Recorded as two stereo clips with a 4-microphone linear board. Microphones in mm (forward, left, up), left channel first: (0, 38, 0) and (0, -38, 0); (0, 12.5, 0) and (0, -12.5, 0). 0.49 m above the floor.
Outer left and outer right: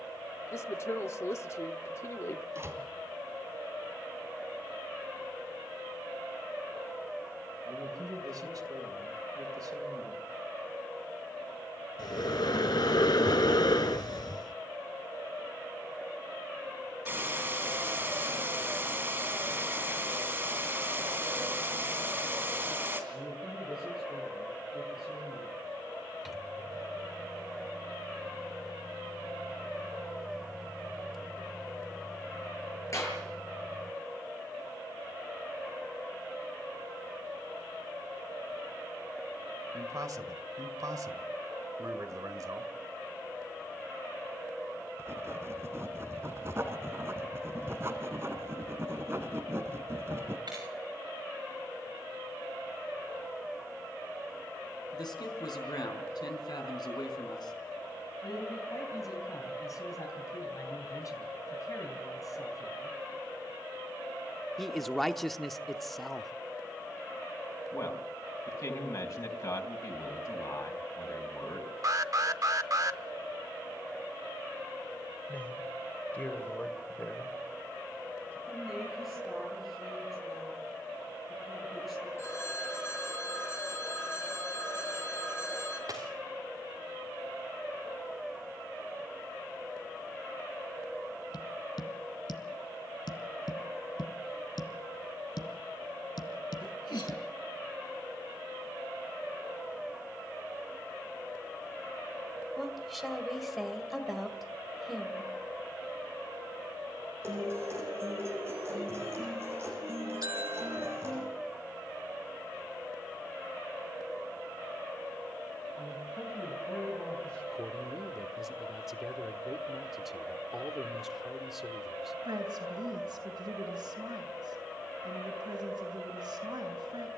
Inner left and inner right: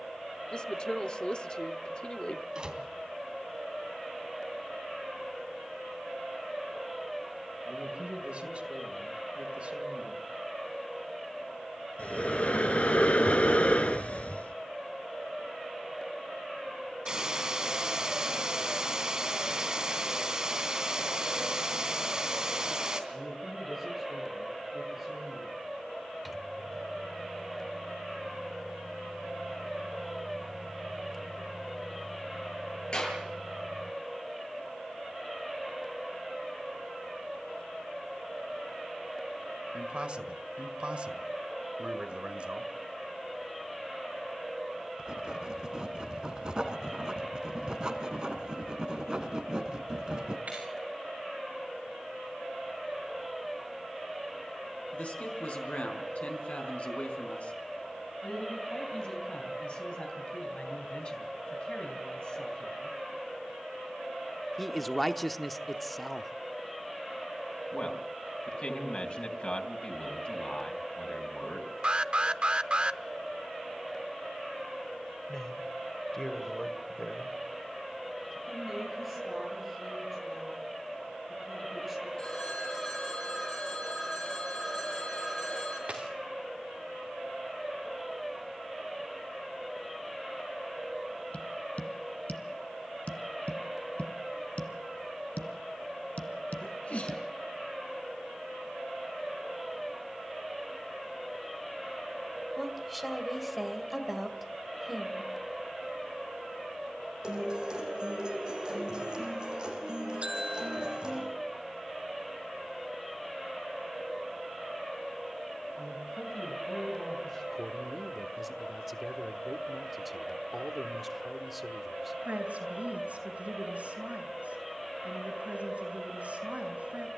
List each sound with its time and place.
0.5 s a woman speaking: 40° left (ahead or behind), 0.9 m
2.5 s a door slam: 35° right (ahead or behind), 3 m
7.7 s a man speaking: 60° right (ahead or behind), 3 m
12.0 s breathing: 75° left (ahead or behind), 1.0 m
17.1 s a hiss: 25° right (ahead or behind), 3.5 m
23.1 s a man speaking: 5° right (ahead or behind), 7.5 m
26.2 s a microwave: 5° right (ahead or behind), 1.0 m
32.9 s a clap: 40° left (ahead or behind), 9 m
39.7 s a man speaking: 50° right (ahead or behind), 1.6 m
45.0 s writing: 35° right (ahead or behind), 2.0 m
50.5 s breaking glass: 65° right (ahead or behind), 10 m
54.9 s a man speaking: 65° left (ahead or behind), 4.5 m
58.2 s a man speaking: 50° left (ahead or behind), 3.5 m
64.6 s a man speaking: centre (ahead or behind), 0.8 m
67.7 s a man speaking: 50° left (ahead or behind), 4 m
71.8 s an alarm: 50° right (ahead or behind), 0.6 m
75.3 s a man speaking: 25° left (ahead or behind), 2 m
78.5 s a woman speaking: 5° right (ahead or behind), 9.5 m
82.2 s a phone ringing: 35° left (ahead or behind), 9.5 m
85.9 s a dropped coin: 55° right (ahead or behind), 4.5 m
91.3 s tapping: 70° left (ahead or behind), 1.4 m
96.6 s a sneeze: 70° left (ahead or behind), 6.5 m
102.6 s a woman speaking: centre (ahead or behind), 2 m
107.2 s a guitar: 30° right (ahead or behind), 8.5 m
110.2 s a bell: 60° right (ahead or behind), 1.7 m
115.8 s a man speaking: 10° left (ahead or behind), 3.5 m
117.5 s a man speaking: 5° right (ahead or behind), 1.2 m
122.2 s a woman speaking: 75° right (ahead or behind), 4.5 m